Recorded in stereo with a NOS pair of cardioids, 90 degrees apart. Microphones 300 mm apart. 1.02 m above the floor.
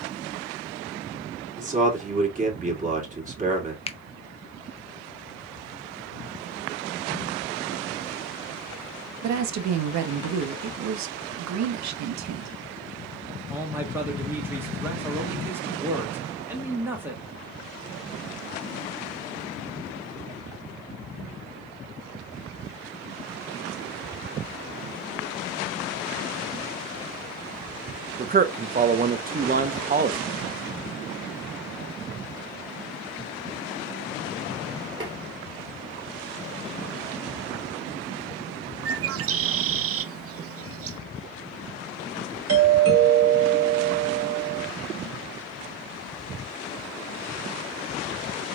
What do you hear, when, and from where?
1.6 s a man speaking: 25° right, 2.5 m
3.9 s a finger snap: 20° left, 0.6 m
9.2 s a woman speaking: 65° right, 0.9 m
13.5 s a man speaking: 5° right, 1.4 m
28.2 s a man speaking: 30° right, 0.9 m
35.0 s tapping: 15° right, 3 m
38.9 s a bird: 50° right, 0.6 m
42.5 s a doorbell: 55° right, 3 m